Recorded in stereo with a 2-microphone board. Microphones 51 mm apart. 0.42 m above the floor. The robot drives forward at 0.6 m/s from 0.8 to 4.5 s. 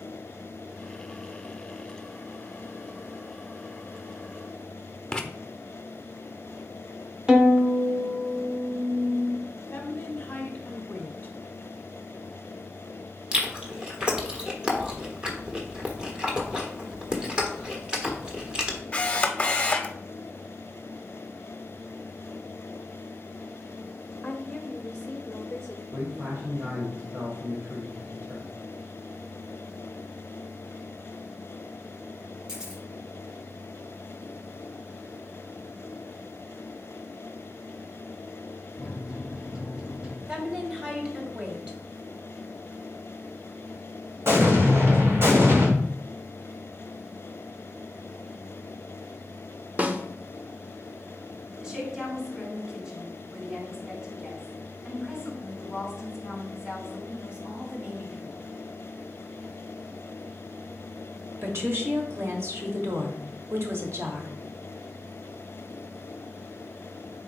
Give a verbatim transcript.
Feminine height and weight. I hear you received no visit. When flashing diamonds fell from the tree at the turf. Feminine height and weight. The shakedown was spread in the kitchen with the unexpected guest, and presently the Ralstons found themselves looking at all the Navy people. Bertuccio glanced through the door, which was ajar.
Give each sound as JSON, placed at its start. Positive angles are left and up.
{"t": 5.1, "sound": "writing", "side_deg": 15, "distance_m": 0.7}
{"t": 7.3, "sound": "a violin", "side_deg": -15, "distance_m": 0.9}
{"t": 9.7, "sound": "a woman speaking", "side_deg": 30, "distance_m": 1.8}
{"t": 13.3, "sound": "chewing", "side_deg": -15, "distance_m": 1.3}
{"t": 18.9, "sound": "a camera shutter", "side_deg": 25, "distance_m": 0.8}
{"t": 24.2, "sound": "a woman speaking", "side_deg": 15, "distance_m": 0.8}
{"t": 25.9, "sound": "a man speaking", "side_deg": -50, "distance_m": 2.0}
{"t": 32.5, "sound": "a camera shutter", "side_deg": -15, "distance_m": 3.0}
{"t": 38.8, "sound": "a microwave", "side_deg": -15, "distance_m": 1.7}
{"t": 40.3, "sound": "a woman speaking", "side_deg": -30, "distance_m": 1.7}
{"t": 44.2, "sound": "an explosion", "side_deg": -55, "distance_m": 1.7}
{"t": 49.8, "sound": "a snare drum", "side_deg": -25, "distance_m": 0.6}
{"t": 51.6, "sound": "a woman speaking", "side_deg": -15, "distance_m": 4.0}
{"t": 57.1, "sound": "a woman speaking", "side_deg": -20, "distance_m": 3.0}
{"t": 61.4, "sound": "a woman speaking", "side_deg": -55, "distance_m": 1.4}